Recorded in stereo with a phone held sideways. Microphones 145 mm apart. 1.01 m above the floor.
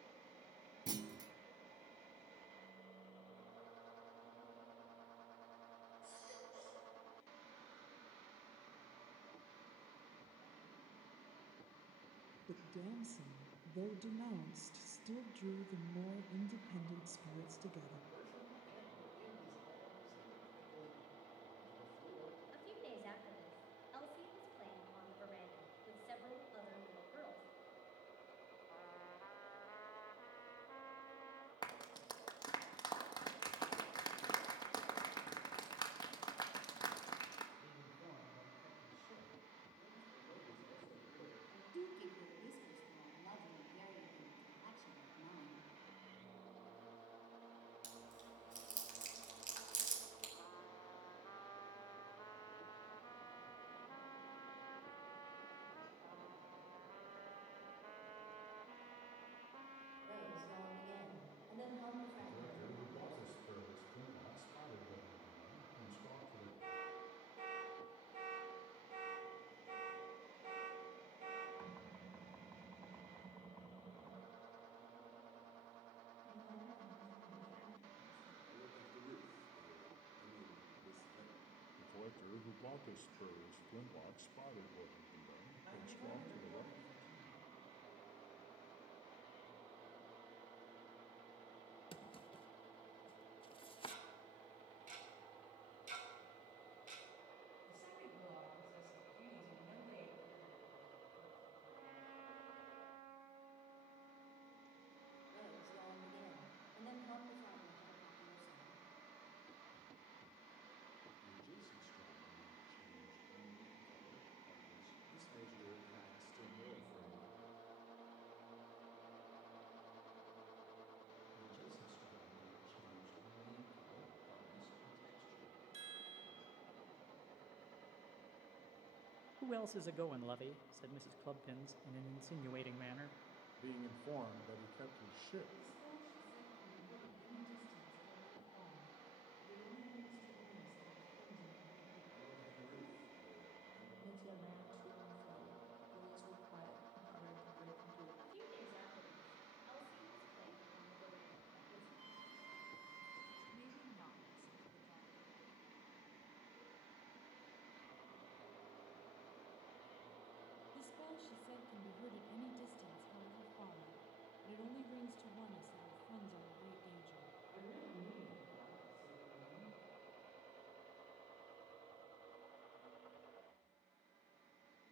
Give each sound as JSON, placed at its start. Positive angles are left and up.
{"t": 0.9, "sound": "a clunk", "side_deg": -30, "distance_m": 0.5}
{"t": 6.0, "sound": "a baby crying", "side_deg": -75, "distance_m": 8.0}
{"t": 12.5, "sound": "a woman speaking", "side_deg": -50, "distance_m": 0.8}
{"t": 18.1, "sound": "a man speaking", "side_deg": -60, "distance_m": 4.0}
{"t": 22.5, "sound": "a woman speaking", "side_deg": 5, "distance_m": 2.5}
{"t": 28.7, "sound": "a trumpet", "side_deg": 20, "distance_m": 0.6}
{"t": 31.6, "sound": "a clap", "side_deg": 30, "distance_m": 1.2}
{"t": 37.6, "sound": "a man speaking", "side_deg": -65, "distance_m": 4.0}
{"t": 40.1, "sound": "a man speaking", "side_deg": 70, "distance_m": 3.5}
{"t": 41.7, "sound": "a woman speaking", "side_deg": 65, "distance_m": 2.5}
{"t": 47.8, "sound": "chewing", "side_deg": -65, "distance_m": 3.0}
{"t": 50.4, "sound": "a trumpet", "side_deg": 30, "distance_m": 0.6}
{"t": 56.0, "sound": "a trumpet", "side_deg": -50, "distance_m": 1.5}
{"t": 60.0, "sound": "a woman speaking", "side_deg": -65, "distance_m": 5.0}
{"t": 62.2, "sound": "a man speaking", "side_deg": 75, "distance_m": 3.5}
{"t": 66.6, "sound": "an alarm", "side_deg": -75, "distance_m": 5.5}
{"t": 71.6, "sound": "knocking", "side_deg": -20, "distance_m": 2.0}
{"t": 76.2, "sound": "a woman speaking", "side_deg": -65, "distance_m": 8.0}
{"t": 78.5, "sound": "a man speaking", "side_deg": -50, "distance_m": 2.5}
{"t": 81.8, "sound": "a man speaking", "side_deg": 70, "distance_m": 0.8}
{"t": 85.6, "sound": "a woman speaking", "side_deg": -75, "distance_m": 6.5}
{"t": 91.9, "sound": "a drawer", "side_deg": 40, "distance_m": 0.5}
{"t": 93.9, "sound": "ticking", "side_deg": -70, "distance_m": 3.5}
{"t": 97.7, "sound": "a woman speaking", "side_deg": -80, "distance_m": 8.5}
{"t": 101.7, "sound": "a trumpet", "side_deg": -75, "distance_m": 7.0}
{"t": 105.3, "sound": "a woman speaking", "side_deg": 55, "distance_m": 2.5}
{"t": 111.2, "sound": "a man speaking", "side_deg": 30, "distance_m": 2.5}
{"t": 115.1, "sound": "a man speaking", "side_deg": -10, "distance_m": 1.6}
{"t": 121.3, "sound": "a man speaking", "side_deg": 30, "distance_m": 4.0}
{"t": 125.7, "sound": "a chime", "side_deg": -50, "distance_m": 2.5}
{"t": 129.4, "sound": "a man speaking", "side_deg": -15, "distance_m": 0.5}
{"t": 133.6, "sound": "a man speaking", "side_deg": -30, "distance_m": 0.9}
{"t": 135.6, "sound": "a woman speaking", "side_deg": 80, "distance_m": 4.0}
{"t": 142.1, "sound": "a man speaking", "side_deg": -80, "distance_m": 6.5}
{"t": 144.0, "sound": "a woman speaking", "side_deg": -35, "distance_m": 2.0}
{"t": 148.2, "sound": "a woman speaking", "side_deg": -55, "distance_m": 4.0}
{"t": 152.0, "sound": "a flute", "side_deg": -65, "distance_m": 7.0}
{"t": 153.5, "sound": "a woman speaking", "side_deg": 15, "distance_m": 1.2}
{"t": 160.7, "sound": "a woman speaking", "side_deg": 45, "distance_m": 0.8}
{"t": 167.5, "sound": "a woman speaking", "side_deg": -45, "distance_m": 3.0}